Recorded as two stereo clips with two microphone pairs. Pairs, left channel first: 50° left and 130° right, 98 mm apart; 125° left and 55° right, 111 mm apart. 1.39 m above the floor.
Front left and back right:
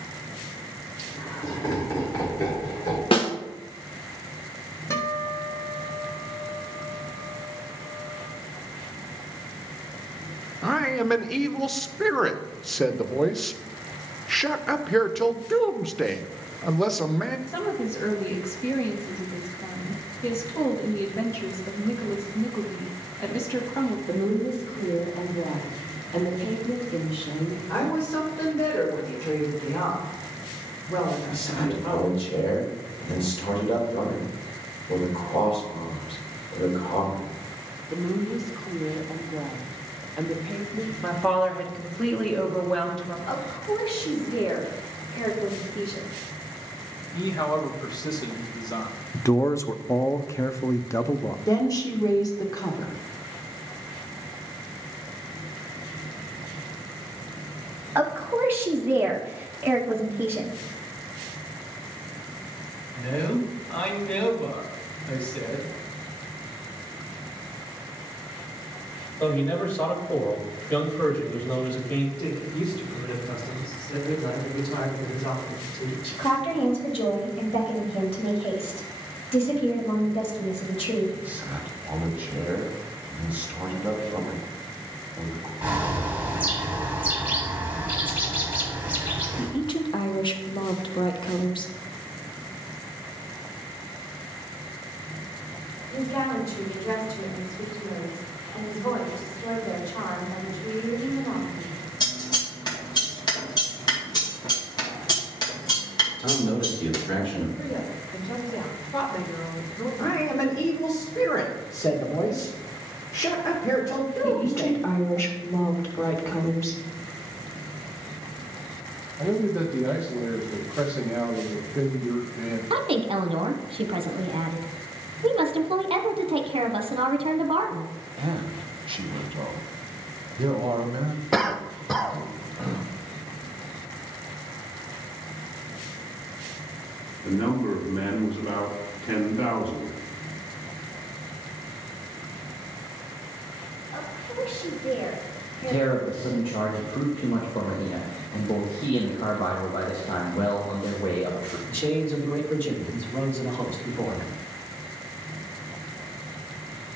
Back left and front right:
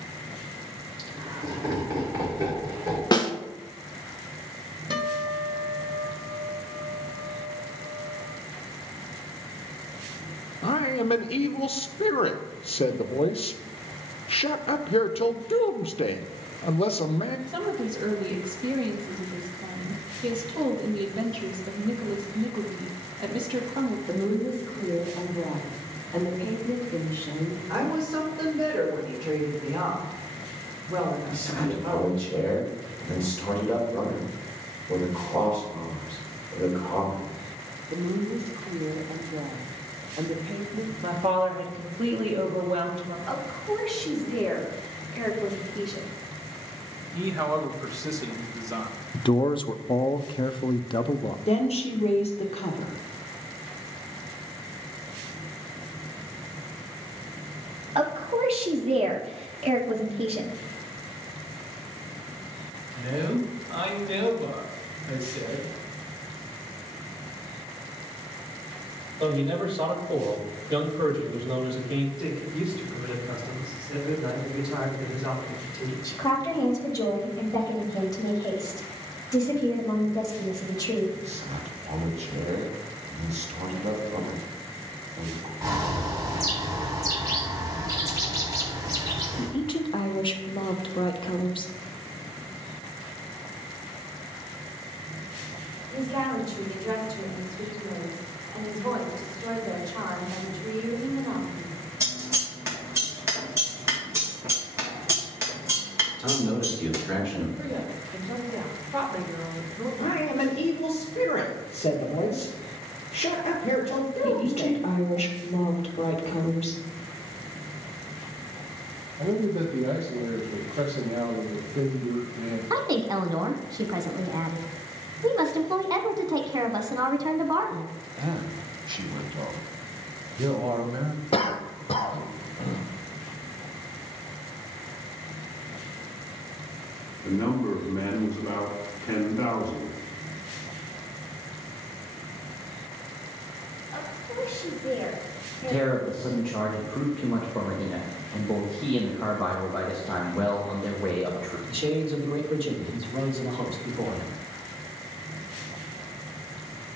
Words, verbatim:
"I am an evil spirit," said the voice. "Shut up here till doomsday, unless a man..." Some of his early experiences of this kind he has told in the adventures of Nicholas Nickleby and Mister Crummell. The moon was clear and bright, and the pavement in the shade. I was something better when he traded me off. Well, I sat in my old chair and started up running for the crossbars of the car. The moon was clear and bright, and the pavement... My father had completely overwhelmed her. Of course she's there, Eric was impatient. He, however, persisted in his design. Doors were all carefully double locked. Then she raised the cover. Of course she's there, Eric was impatient. "No, I never," I said. Though he never sought a quarrel, young Pershing was known as a keen thinker. He used to permit customs to step inside and retire to his office to teach. She clapped her hands for joy and beckoning him to make haste, disappeared among the duskiness of the tree. He sat on a chair and started up running for the The ancient Irish loved bright colors. His gallantry addressed her in sweet words, and his voice destroyed their charm by the dreary monotony. Tom noticed the abstraction. Hurry up and tell me down. Trot, my girl. No, "I am an evil spirit," said the voice. "Shut up here till doomsday." The ancient Irish loved bright colors. I noted that the isolators were pressing out of the thin dirt van. "I think, Eleanor," she presently added, "we must employ Ethel to take care of us in our return to Barton." "And," she went on, "there are American..." The number of men was about ten thousand. "Of course she's there." Terror of the sudden charge had proved too much for Mahina, and both he and the carbine were by this time well on their way up tree. The shades of the great Virginians rose in a host before him.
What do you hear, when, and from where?
1.0 s laughter: 5° right, 3 m; by 3.0 s 5° left, 4.5 m
3.1 s a snare drum: 75° left, 1.0 m
4.9 s a guitar: 10° right, 1.0 m
10.6 s a man speaking: 140° left, 0.6 m
17.5 s a woman speaking: 10° right, 1.7 m
24.1 s a woman speaking: 55° left, 2.5 m
27.7 s a woman speaking: straight ahead, 4 m
31.3 s a man speaking: 40° left, 4 m
37.9 s a woman speaking: 40° right, 0.9 m
41.0 s a woman speaking: 35° right, 1.7 m
43.3 s a woman speaking: 35° left, 3 m
47.1 s a man speaking: 5° left, 1.2 m
49.1 s a man speaking: 105° left, 0.5 m
51.5 s a woman speaking: 105° left, 1.3 m
58.0 s a woman speaking: 65° right, 0.8 m
63.0 s a man speaking: 25° right, 2.5 m
69.2 s a man speaking: 15° right, 3 m
72.2 s a man speaking: 25° left, 4 m
76.0 s a woman speaking: 65° left, 2.5 m
81.2 s a man speaking: 55° right, 1.8 m
85.6 s a bird: 75° right, 1.4 m
89.4 s a woman speaking: 85° left, 1.0 m
95.9 s a woman speaking: 5° left, 4.5 m
102.0 s scissors: 10° left, 2 m
106.2 s a man speaking: 25° left, 4.5 m
107.6 s a woman speaking: 10° left, 2.5 m
110.0 s a man speaking: 100° left, 1.5 m
114.2 s a woman speaking: 115° left, 2.0 m
119.2 s a man speaking: 45° right, 1.2 m
122.7 s a woman speaking: 110° right, 1.0 m
128.2 s a man speaking: 100° right, 1.0 m
131.3 s a cough: 140° left, 1.0 m
137.2 s a man speaking: 65° left, 3 m
143.9 s a woman speaking: 60° left, 2.5 m
145.6 s a man speaking: 45° left, 1.4 m
151.7 s a man speaking: 20° right, 2 m